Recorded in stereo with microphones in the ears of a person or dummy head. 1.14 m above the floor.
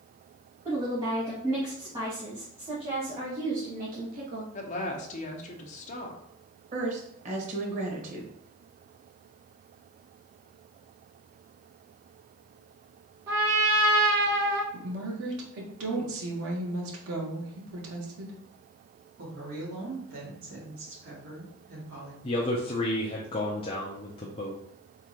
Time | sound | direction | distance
0.7 | a woman speaking | 20° right (ahead or behind) | 2 m
4.5 | a woman speaking | 35° left (ahead or behind) | 0.7 m
6.7 | a woman speaking | 40° right (ahead or behind) | 1.4 m
13.3 | a trumpet | 20° right (ahead or behind) | 0.7 m
14.7 | a woman speaking | 70° right (ahead or behind) | 1.3 m
19.2 | a woman speaking | 65° right (ahead or behind) | 2 m
22.2 | a man speaking | 25° left (ahead or behind) | 0.6 m